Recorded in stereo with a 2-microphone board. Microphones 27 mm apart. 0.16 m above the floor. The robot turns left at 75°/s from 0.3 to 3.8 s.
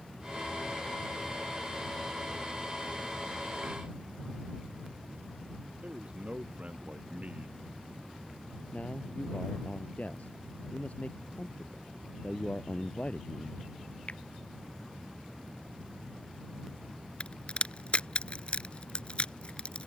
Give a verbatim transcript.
There is no friend like me. Now you are our guest. You must make it comfortable, though you are uninvited, you know.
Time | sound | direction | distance
5.8 | a man speaking | 50° right (ahead or behind) | ?
8.7 | a man speaking | 60° left (ahead or behind) | ?
14.1 | a finger snap | 50° left (ahead or behind) | ?
17.2 | a crack | 45° left (ahead or behind) | ?